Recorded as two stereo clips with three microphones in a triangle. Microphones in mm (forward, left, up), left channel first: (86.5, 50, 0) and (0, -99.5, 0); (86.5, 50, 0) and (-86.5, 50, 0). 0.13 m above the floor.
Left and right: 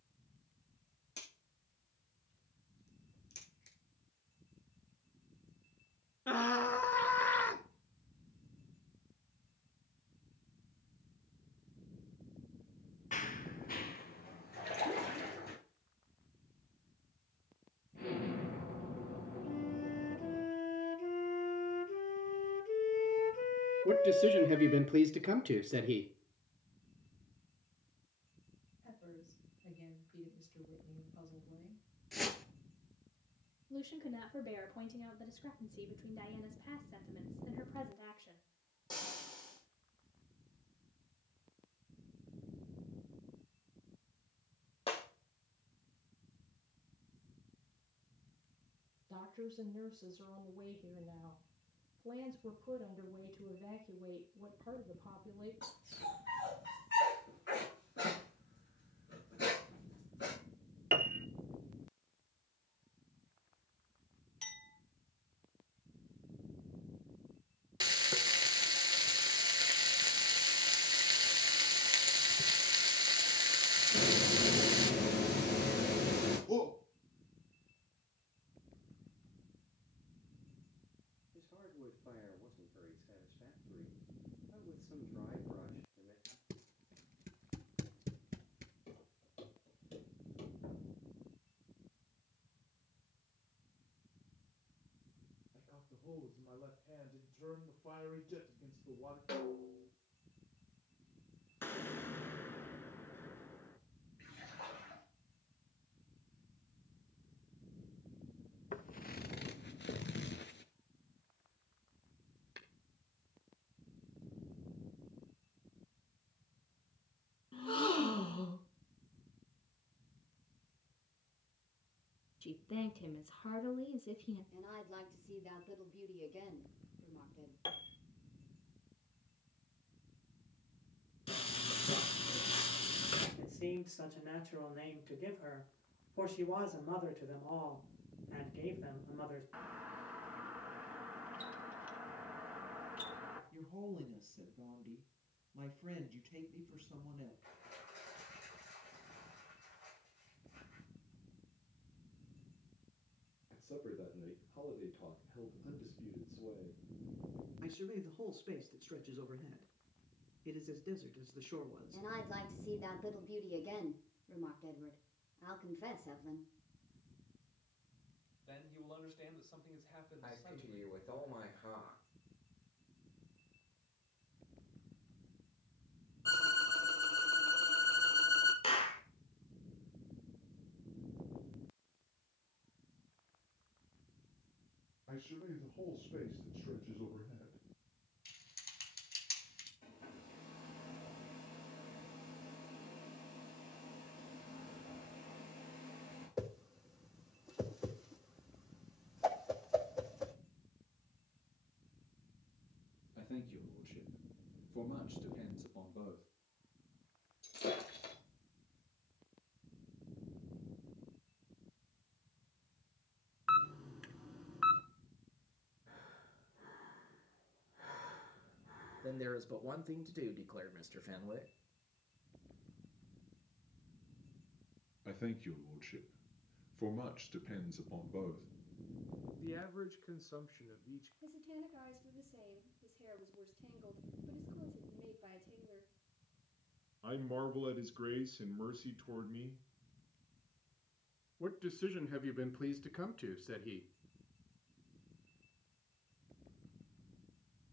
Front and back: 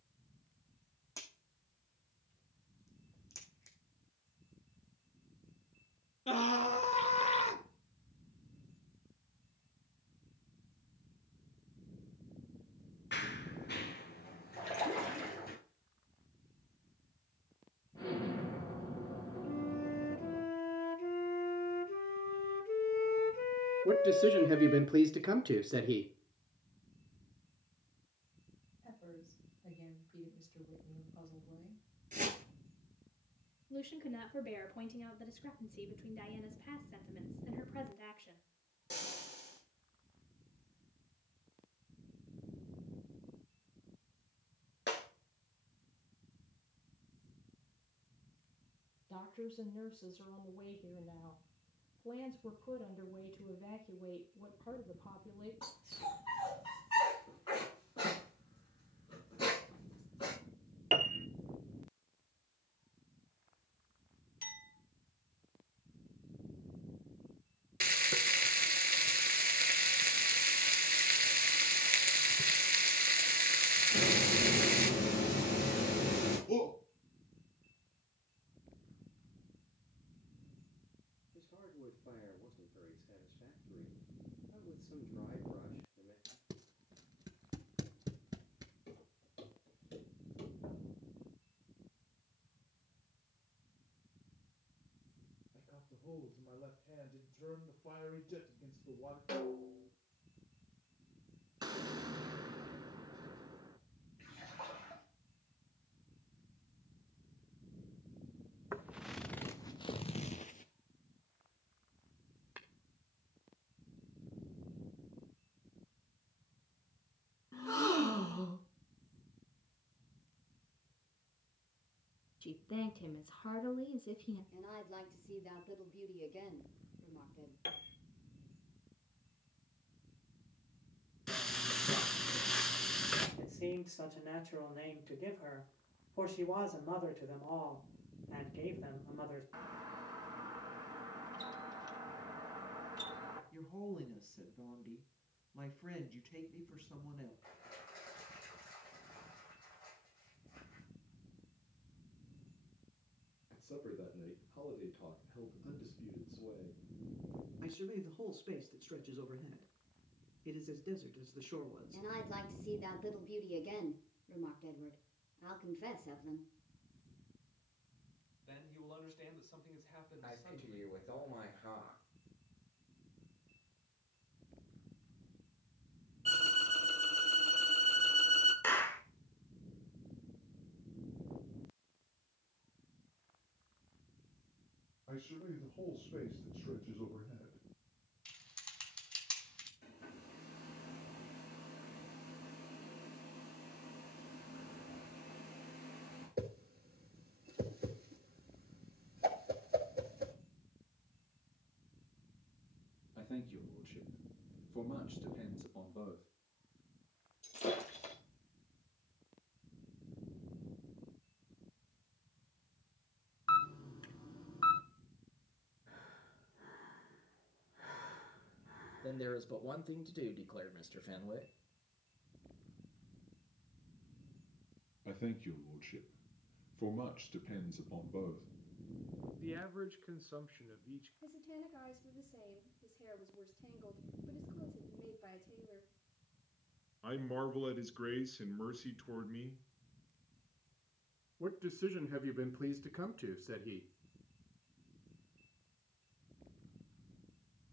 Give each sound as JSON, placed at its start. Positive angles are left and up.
{"t": 1.2, "sound": "a crack", "azimuth_deg": 75, "distance_m": 2.5}
{"t": 6.3, "sound": "a scream", "azimuth_deg": -10, "distance_m": 1.3}
{"t": 13.1, "sound": "running footsteps", "azimuth_deg": 10, "distance_m": 1.0}
{"t": 14.6, "sound": "a splash", "azimuth_deg": 45, "distance_m": 4.5}
{"t": 17.9, "sound": "an explosion", "azimuth_deg": 65, "distance_m": 3.0}
{"t": 19.4, "sound": "a flute", "azimuth_deg": 20, "distance_m": 1.0}
{"t": 23.9, "sound": "a man speaking", "azimuth_deg": -130, "distance_m": 1.4}
{"t": 28.8, "sound": "a woman speaking", "azimuth_deg": 60, "distance_m": 6.0}
{"t": 32.1, "sound": "a whoosh", "azimuth_deg": 150, "distance_m": 1.2}
{"t": 33.7, "sound": "a woman speaking", "azimuth_deg": -5, "distance_m": 3.0}
{"t": 38.9, "sound": "frying", "azimuth_deg": -5, "distance_m": 3.5}
{"t": 44.9, "sound": "breaking glass", "azimuth_deg": 5, "distance_m": 2.0}
{"t": 49.1, "sound": "a woman speaking", "azimuth_deg": -55, "distance_m": 2.5}
{"t": 55.6, "sound": "a dog barking", "azimuth_deg": 60, "distance_m": 6.0}
{"t": 60.9, "sound": "a piano", "azimuth_deg": -140, "distance_m": 0.6}
{"t": 64.4, "sound": "a clink", "azimuth_deg": -25, "distance_m": 2.5}
{"t": 67.8, "sound": "frying", "azimuth_deg": 180, "distance_m": 0.7}
{"t": 73.9, "sound": "a hiss", "azimuth_deg": 40, "distance_m": 7.5}
{"t": 76.5, "sound": "a shout", "azimuth_deg": -5, "distance_m": 2.5}
{"t": 81.3, "sound": "a man speaking", "azimuth_deg": -15, "distance_m": 4.0}
{"t": 86.2, "sound": "tape being pulled", "azimuth_deg": -120, "distance_m": 0.8}
{"t": 88.9, "sound": "footsteps", "azimuth_deg": 15, "distance_m": 7.5}
{"t": 90.6, "sound": "a thud", "azimuth_deg": 55, "distance_m": 4.0}
{"t": 95.5, "sound": "a man speaking", "azimuth_deg": 15, "distance_m": 4.0}
{"t": 99.3, "sound": "a snare drum", "azimuth_deg": 40, "distance_m": 3.5}
{"t": 101.6, "sound": "an explosion", "azimuth_deg": 130, "distance_m": 0.6}
{"t": 104.2, "sound": "a splash", "azimuth_deg": 50, "distance_m": 4.0}
{"t": 108.7, "sound": "footsteps", "azimuth_deg": 105, "distance_m": 1.0}
{"t": 112.6, "sound": "tapping", "azimuth_deg": -100, "distance_m": 0.9}
{"t": 117.5, "sound": "a gasp", "azimuth_deg": 55, "distance_m": 1.8}
{"t": 122.4, "sound": "a woman speaking", "azimuth_deg": 35, "distance_m": 1.2}
{"t": 124.5, "sound": "a woman speaking", "azimuth_deg": 20, "distance_m": 3.0}
{"t": 127.7, "sound": "a piano", "azimuth_deg": -5, "distance_m": 0.7}
{"t": 131.3, "sound": "frying", "azimuth_deg": 85, "distance_m": 1.3}
{"t": 133.4, "sound": "a man speaking", "azimuth_deg": 50, "distance_m": 6.0}
{"t": 139.5, "sound": "a doorbell", "azimuth_deg": 175, "distance_m": 1.6}
{"t": 143.5, "sound": "a woman speaking", "azimuth_deg": -80, "distance_m": 3.0}
{"t": 147.4, "sound": "crushing", "azimuth_deg": 60, "distance_m": 5.0}
{"t": 153.5, "sound": "a man speaking", "azimuth_deg": 10, "distance_m": 5.5}
{"t": 157.6, "sound": "a man speaking", "azimuth_deg": -155, "distance_m": 1.8}
{"t": 161.9, "sound": "a woman speaking", "azimuth_deg": -10, "distance_m": 3.0}
{"t": 168.4, "sound": "a man speaking", "azimuth_deg": 0, "distance_m": 5.5}
{"t": 170.2, "sound": "a man speaking", "azimuth_deg": 0, "distance_m": 5.0}
{"t": 176.2, "sound": "a violin", "azimuth_deg": 130, "distance_m": 1.2}
{"t": 178.6, "sound": "a clap", "azimuth_deg": 70, "distance_m": 1.2}
{"t": 185.1, "sound": "a man speaking", "azimuth_deg": 55, "distance_m": 6.5}
{"t": 188.2, "sound": "typing on a keyboard", "azimuth_deg": 85, "distance_m": 1.3}
{"t": 189.8, "sound": "a hair dryer", "azimuth_deg": 20, "distance_m": 6.0}
{"t": 196.4, "sound": "a whoosh", "azimuth_deg": 155, "distance_m": 1.5}
{"t": 203.2, "sound": "a man speaking", "azimuth_deg": 50, "distance_m": 4.0}
{"t": 207.4, "sound": "breaking glass", "azimuth_deg": 45, "distance_m": 2.5}
{"t": 213.5, "sound": "a camera shutter", "azimuth_deg": -35, "distance_m": 1.2}
{"t": 215.9, "sound": "breathing", "azimuth_deg": 25, "distance_m": 6.0}
{"t": 219.0, "sound": "a man speaking", "azimuth_deg": -55, "distance_m": 1.5}
{"t": 225.1, "sound": "a man speaking", "azimuth_deg": -25, "distance_m": 2.5}
{"t": 229.4, "sound": "a man speaking", "azimuth_deg": 110, "distance_m": 1.2}
{"t": 231.2, "sound": "a woman speaking", "azimuth_deg": -70, "distance_m": 2.5}
{"t": 237.0, "sound": "a man speaking", "azimuth_deg": -90, "distance_m": 1.4}
{"t": 241.4, "sound": "a man speaking", "azimuth_deg": 135, "distance_m": 1.3}